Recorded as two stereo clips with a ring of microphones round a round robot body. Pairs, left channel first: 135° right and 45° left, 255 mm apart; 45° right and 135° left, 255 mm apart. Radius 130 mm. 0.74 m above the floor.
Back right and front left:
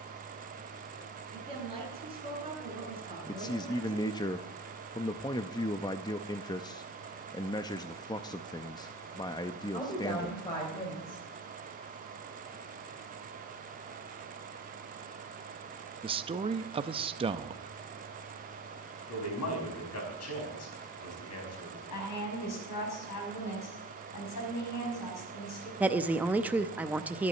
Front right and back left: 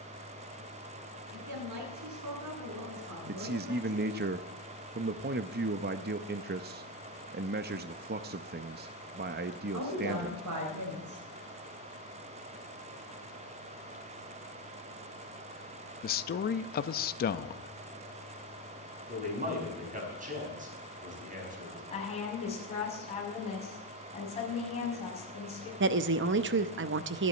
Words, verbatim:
It sees even nature from the point of view of ideal interests and measures the flux of things by ideal standards. The story of a stone. For the money that we cut the chance was the answer. A hand is thrust out of the mist, and suddenly Kansas thinks that is the only truth I want to hear.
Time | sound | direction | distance
1.3 | a woman speaking | 115° left | 7 m
3.3 | a man speaking | 160° left | 0.6 m
9.7 | a woman speaking | 150° left | 4 m
16.0 | a man speaking | 15° right | 0.6 m
19.1 | a man speaking | 165° right | 5.5 m
21.9 | a woman speaking | 110° right | 6.5 m
25.8 | a woman speaking | 125° left | 0.7 m